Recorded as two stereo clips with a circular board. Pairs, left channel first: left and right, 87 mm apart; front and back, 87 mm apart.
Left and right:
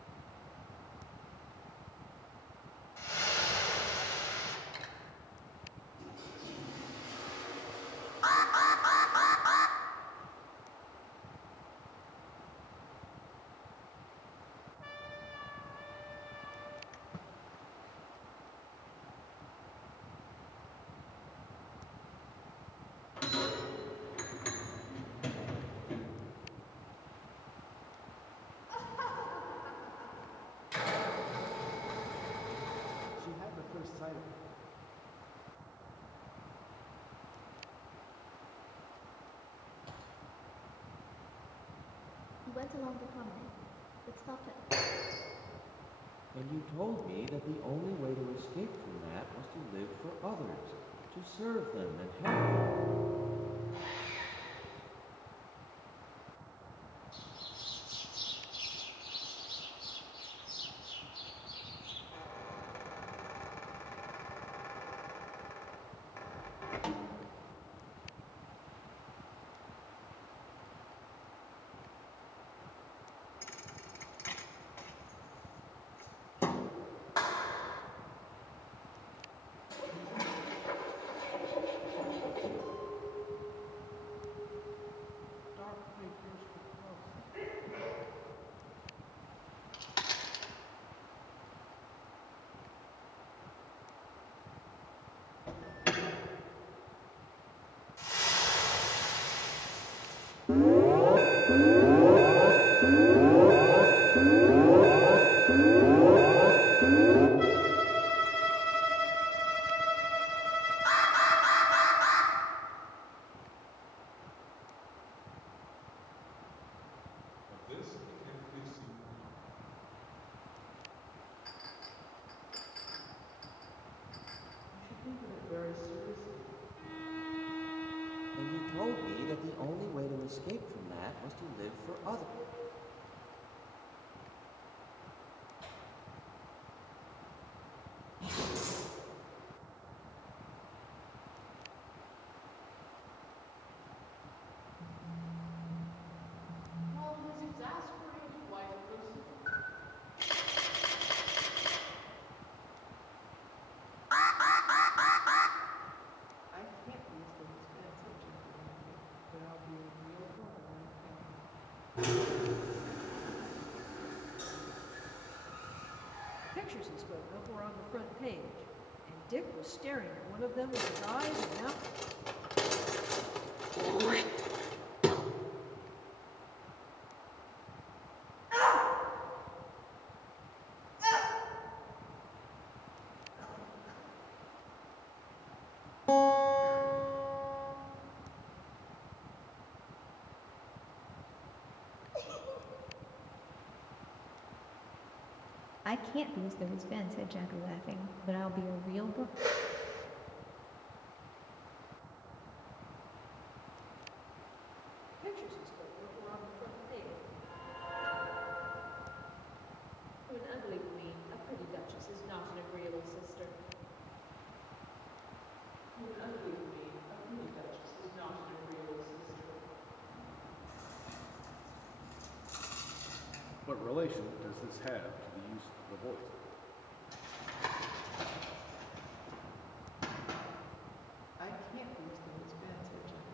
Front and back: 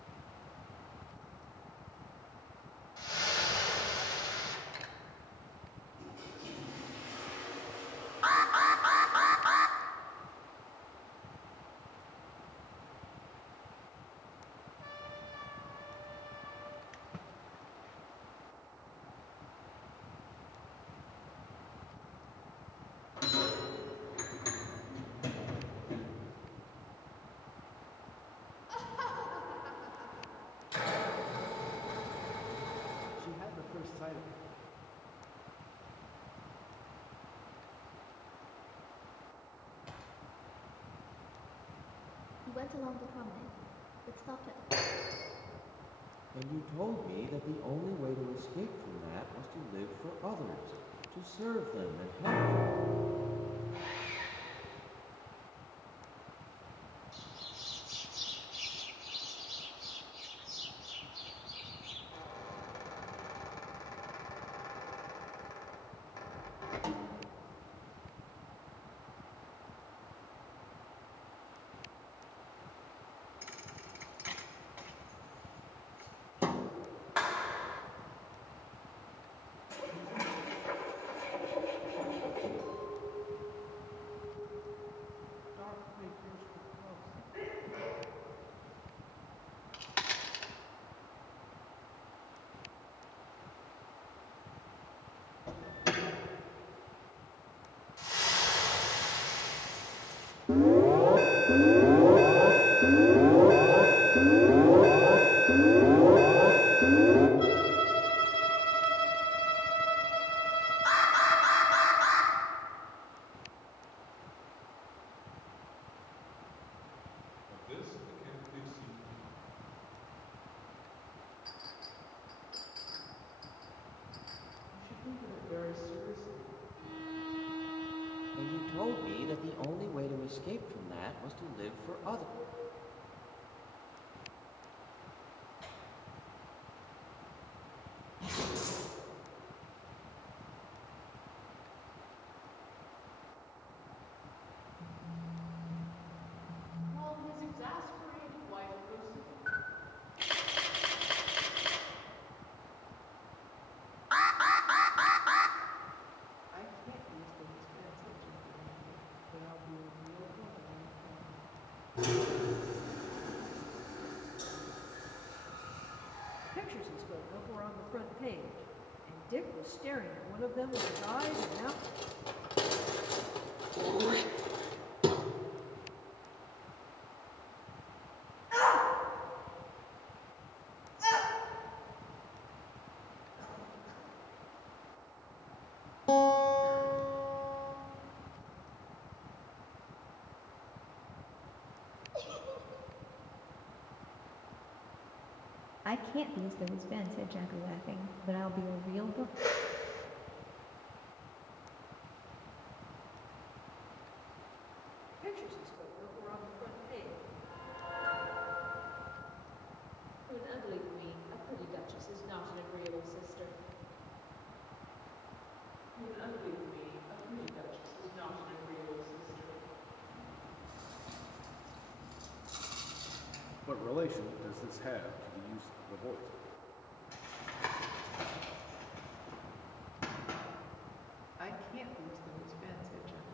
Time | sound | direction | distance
3.0 | a splash | 30° left | 1.5 m
4.7 | cutlery clinking | 125° right | 1.2 m
6.0 | a toilet flushing | 115° right | 5 m
8.2 | an alarm | 120° left | 0.7 m
14.8 | a trumpet | 160° right | 1.1 m
16.9 | a splash | 100° left | 0.5 m
23.2 | a bell | 20° left | 1.6 m
28.7 | laughter | 90° left | 1.1 m
30.7 | a drill | 5° right | 4 m
33.2 | a man speaking | 75° right | 1.2 m
39.9 | a gunshot | 100° right | 0.7 m
42.5 | a woman speaking | 50° left | 0.8 m
44.7 | breaking glass | 40° right | 4.5 m
46.3 | a man speaking | 145° right | 0.6 m
52.2 | a piano | 25° right | 4.5 m
53.7 | sawing | 115° right | 4 m
57.1 | a bird | 95° left | 1.4 m
62.1 | a squeak | 30° left | 0.8 m
66.8 | a snare drum | 165° right | 0.8 m
73.4 | a thud | 130° left | 0.6 m
77.2 | a clap | 105° left | 1.2 m
79.7 | dishes clattering | 50° left | 1.6 m
82.6 | a clink | 25° right | 3 m
85.6 | a man speaking | 140° left | 1.1 m
87.3 | a sneeze | 130° right | 2.5 m
89.4 | a crack | 70° left | 0.9 m
95.5 | an alarm | 25° left | 1.5 m
98.0 | a splash | 35° left | 1.9 m
100.5 | an alarm | 140° right | 1.1 m
107.4 | a violin | 10° right | 2 m
110.8 | an alarm | 35° left | 2.5 m
117.5 | a man speaking | 110° right | 2.5 m
121.5 | a clink | 170° left | 0.8 m
124.7 | a woman speaking | 35° right | 3.5 m
126.8 | a violin | 160° left | 0.6 m
128.4 | a man speaking | 70° right | 0.7 m
132.3 | a flute | 50° right | 2.5 m
135.6 | tearing paper | 85° right | 5 m
138.6 | a dropped coin | 45° right | 3 m
144.6 | a phone buzzing | 65° right | 4.5 m
146.9 | a woman speaking | 55° right | 2.5 m
149.5 | a camera shutter | 115° left | 1.2 m
154.1 | an alarm | 120° left | 0.6 m
156.5 | a woman speaking | 145° right | 1.6 m
162.0 | a drill | 20° right | 4 m
166.4 | a woman speaking | 10° right | 0.8 m
170.7 | a drawer | 10° left | 0.9 m
173.8 | throat clearing | 165° right | 0.6 m
178.5 | a shout | 40° right | 1.1 m
183.4 | a cough | 15° right | 3.5 m
186.1 | a guitar | 20° left | 0.8 m
192.1 | a giggle | 145° left | 0.9 m
195.8 | a woman speaking | 170° right | 0.6 m
199.4 | a whoosh | 45° right | 0.7 m
205.1 | a woman speaking | 100° right | 2.5 m
207.4 | a whoosh | 5° left | 3.5 m
210.3 | a woman speaking | 145° right | 1.7 m
216.0 | a woman speaking | 105° right | 3.5 m
220.1 | chewing | 150° left | 1.0 m
223.7 | a man speaking | 35° left | 0.8 m
227.1 | tapping | 60° right | 2 m
231.4 | a woman speaking | 80° left | 1.7 m